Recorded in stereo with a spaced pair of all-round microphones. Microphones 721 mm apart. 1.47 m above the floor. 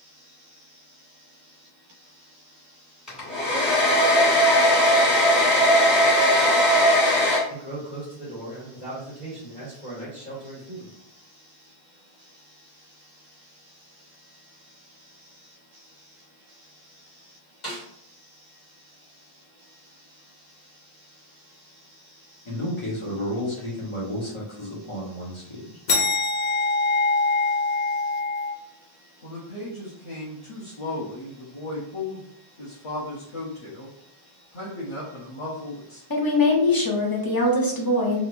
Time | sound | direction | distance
3.1 | a hair dryer | 10° left (ahead or behind) | 1.8 m
7.5 | a man speaking | 85° left | 1.7 m
17.6 | a snare drum | 80° left | 1.9 m
22.4 | a man speaking | 45° left (ahead or behind) | 1.2 m
25.9 | a bell | 90° left | 1.0 m
29.2 | a man speaking | 45° left (ahead or behind) | 0.7 m
36.1 | a woman speaking | 30° left (ahead or behind) | 0.8 m